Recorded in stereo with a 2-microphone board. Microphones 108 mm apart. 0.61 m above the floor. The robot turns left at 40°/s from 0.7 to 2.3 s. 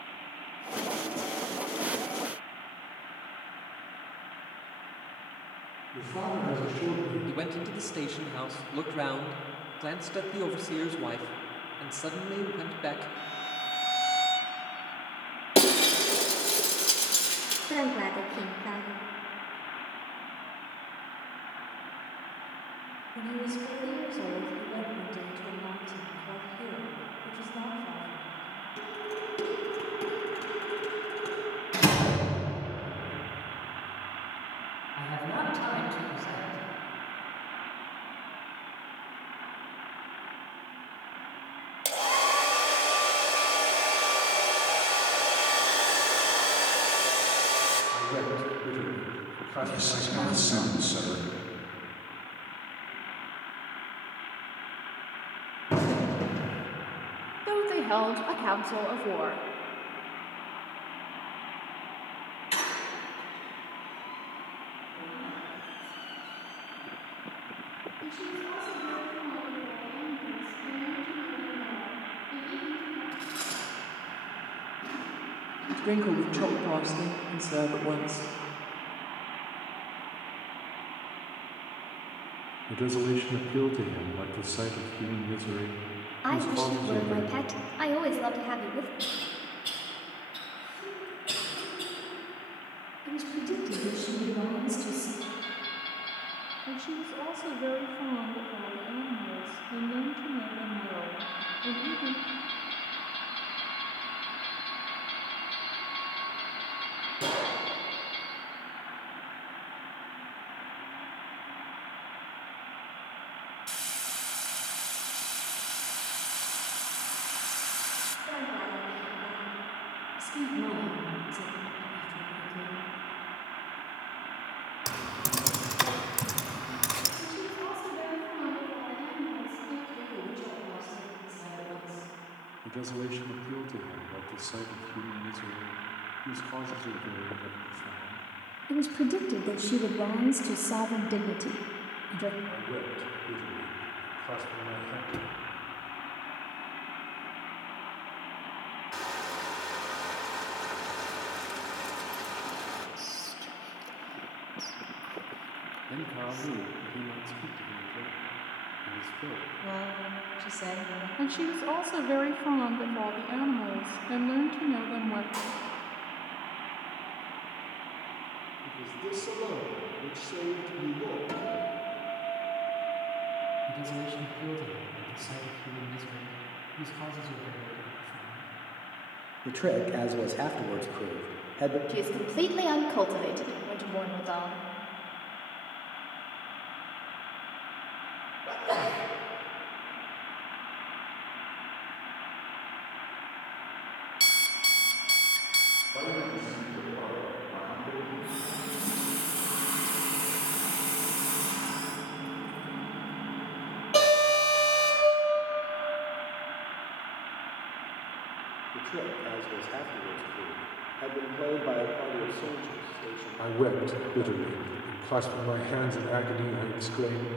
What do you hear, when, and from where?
5.9 s a man speaking: 5° left (ahead or behind), 5 m
7.3 s a man speaking: 5° right (ahead or behind), 0.8 m
13.2 s a violin: 70° left (ahead or behind), 0.7 m
15.6 s breaking glass: 70° left (ahead or behind), 1.3 m
17.7 s a woman speaking: 5° right (ahead or behind), 1.1 m
23.1 s a woman speaking: 50° left (ahead or behind), 3.5 m
28.8 s dishes clattering: 75° left (ahead or behind), 2.5 m
31.7 s a door slam: 30° left (ahead or behind), 5.5 m
35.0 s a man speaking: 75° left (ahead or behind), 3.5 m
41.9 s a hair dryer: 75° left (ahead or behind), 1.6 m
47.9 s a man speaking: 5° left (ahead or behind), 3 m
49.6 s a man speaking: 20° right (ahead or behind), 1.7 m
55.7 s an explosion: 25° left (ahead or behind), 0.9 m
57.5 s a woman speaking: 20° right (ahead or behind), 0.8 m
62.5 s a squeak: 85° left, 2.5 m
68.0 s a woman speaking: 45° left (ahead or behind), 5.5 m
73.1 s chewing: 15° left (ahead or behind), 4 m
75.8 s a woman speaking: 20° right (ahead or behind), 0.8 m
82.7 s a man speaking: 20° right (ahead or behind), 0.8 m
86.2 s a woman speaking: centre (ahead or behind), 1.1 m
89.0 s a cough: 10° right (ahead or behind), 3.5 m
93.0 s a woman speaking: 40° left (ahead or behind), 4 m
95.2 s a bell: 45° left (ahead or behind), 3 m
96.7 s a woman speaking: 30° right (ahead or behind), 0.9 m
101.2 s a bell: 60° left (ahead or behind), 3 m
107.2 s a gunshot: 50° right (ahead or behind), 2 m
113.7 s frying: 5° left (ahead or behind), 0.5 m
118.3 s a woman speaking: 20° right (ahead or behind), 2.5 m
120.2 s a woman speaking: centre (ahead or behind), 4 m
124.9 s typing on a keyboard: 5° right (ahead or behind), 1.3 m
127.2 s a woman speaking: 45° left (ahead or behind), 5 m
129.9 s a woman speaking: 10° left (ahead or behind), 4.5 m
132.6 s a man speaking: 30° right (ahead or behind), 1.1 m
138.7 s a woman speaking: 20° left (ahead or behind), 0.6 m
142.5 s a man speaking: 50° right (ahead or behind), 1.3 m
145.1 s a cupboard door: 5° right (ahead or behind), 0.6 m
148.9 s crushing: centre (ahead or behind), 1.4 m
153.0 s whispering: 35° right (ahead or behind), 0.8 m
155.9 s a man speaking: 35° right (ahead or behind), 0.7 m
159.6 s a woman speaking: centre (ahead or behind), 2.5 m
161.2 s a woman speaking: 15° right (ahead or behind), 0.6 m
165.3 s dishes clattering: 5° right (ahead or behind), 4.5 m
168.6 s a man speaking: 40° right (ahead or behind), 2.5 m
171.3 s a guitar: 30° right (ahead or behind), 2 m
173.7 s a man speaking: 35° right (ahead or behind), 3 m
179.4 s a man speaking: 20° right (ahead or behind), 0.9 m
181.9 s a woman speaking: 15° left (ahead or behind), 1.0 m
188.5 s a sneeze: 35° right (ahead or behind), 3.5 m
194.2 s an alarm clock: 50° right (ahead or behind), 0.9 m
195.9 s a man speaking: 50° left (ahead or behind), 3 m
198.0 s a running tap: 50° left (ahead or behind), 3.5 m
203.9 s an alarm: 80° left, 5 m
208.7 s a man speaking: 15° left (ahead or behind), 1.1 m
213.4 s a man speaking: 50° left (ahead or behind), 1.2 m